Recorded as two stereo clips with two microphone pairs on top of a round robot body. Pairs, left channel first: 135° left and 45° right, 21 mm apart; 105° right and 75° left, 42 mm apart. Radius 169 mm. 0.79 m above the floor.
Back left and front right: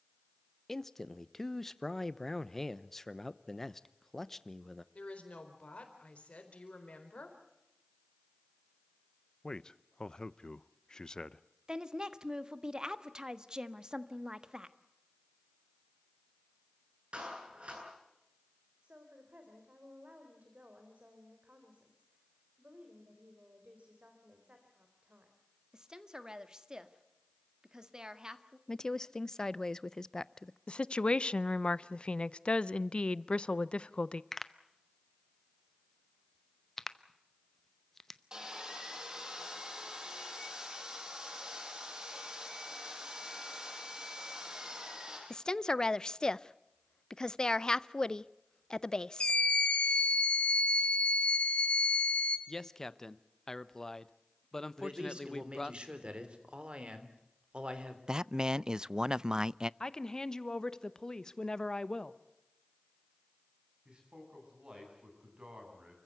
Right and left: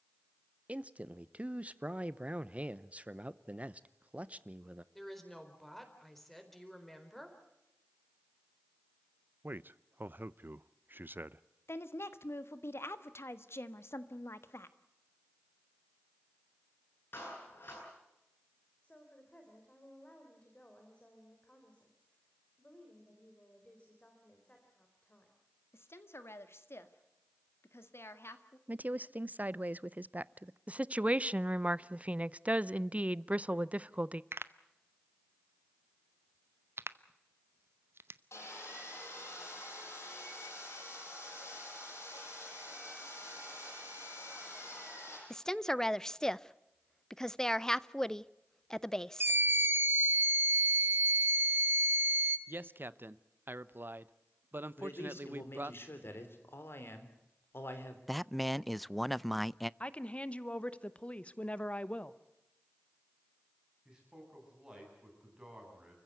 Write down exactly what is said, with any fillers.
Instantly, two spry brown hands from out the nest clutched me with a. There is no but, I said. Do you remember? Wait, I'll help you, she said. Then his next move will be to advertise Jim or something like that. So for the present, I will allow him to go on his own recognizance, believing that he will reduce his often, et cetera of time. The stems are rather stiff, because they are half... Mateo was sitting sideways with his back to the... The situation, remarked the phoenix, does indeed bristle with difficulty. The stems are rather stiff, because they are half woody at the base. Yes, Captain, I replied. But unfortunately, we brought... sure that if all I am, all I have... That man is one of my... I can hand you over to the police whenever I will. He spoke of life with the dog, Red.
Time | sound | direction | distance
0.7 | a man speaking | 50° left | 1.0 m
5.0 | a woman speaking | 165° left | 4 m
9.4 | a man speaking | 75° left | 0.8 m
11.7 | a woman speaking | 95° right | 1.4 m
17.1 | a clap | 75° right | 9.5 m
18.8 | a woman speaking | 45° right | 3.5 m
25.7 | a woman speaking | 100° right | 2.0 m
28.7 | a woman speaking | 70° left | 0.6 m
30.7 | a woman speaking | 110° left | 0.7 m
34.3 | a pop | 55° left | 1.0 m
38.3 | sawing | 100° right | 8.5 m
45.3 | a woman speaking | 170° right | 0.7 m
49.2 | a scream | 105° left | 2 m
52.5 | a man speaking | 60° left | 1.0 m
54.8 | a man speaking | 80° right | 3.5 m
58.1 | a man speaking | 25° right | 0.5 m
59.8 | a woman speaking | 160° right | 1.2 m
63.9 | a man speaking | 5° right | 8.5 m